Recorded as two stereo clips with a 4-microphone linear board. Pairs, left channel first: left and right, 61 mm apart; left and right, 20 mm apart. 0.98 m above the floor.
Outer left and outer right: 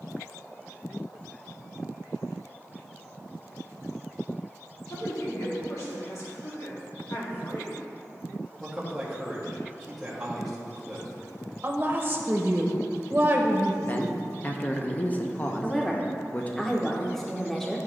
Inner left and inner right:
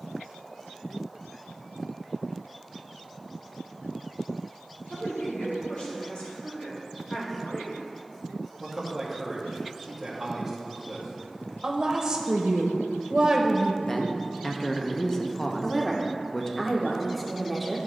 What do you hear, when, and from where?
4.9 s a woman speaking: 55° left (ahead or behind), 2.5 m
8.6 s a man speaking: 5° left (ahead or behind), 1.8 m
11.6 s a woman speaking: 30° right (ahead or behind), 0.6 m
13.8 s a man speaking: 25° left (ahead or behind), 0.7 m
15.6 s a woman speaking: 5° left (ahead or behind), 0.7 m